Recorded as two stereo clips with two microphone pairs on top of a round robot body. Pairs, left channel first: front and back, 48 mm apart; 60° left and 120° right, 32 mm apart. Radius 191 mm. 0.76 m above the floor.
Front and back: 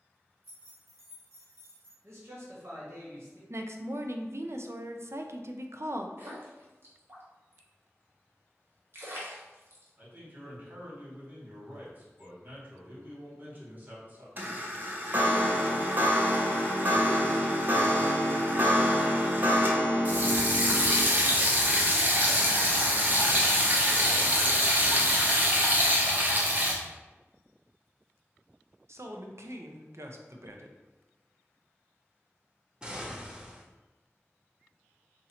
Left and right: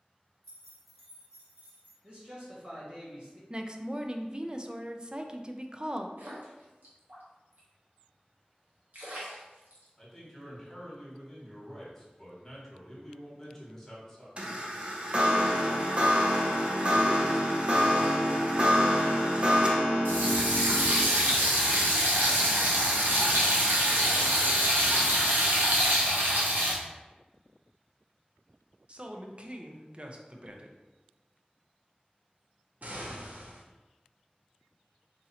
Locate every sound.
0.4 s keys jangling: 130° left, 1.4 m; by 1.9 s 140° right, 1.2 m
2.0 s a man speaking: 175° right, 1.8 m
3.5 s a woman speaking: 175° left, 0.5 m
6.2 s a splash: 140° right, 1.1 m
10.0 s a man speaking: 135° left, 1.7 m
14.4 s a chime: 165° right, 1.0 m
20.1 s a running tap: 125° right, 0.7 m
28.9 s a man speaking: 175° right, 0.7 m
32.8 s an explosion: 110° right, 0.8 m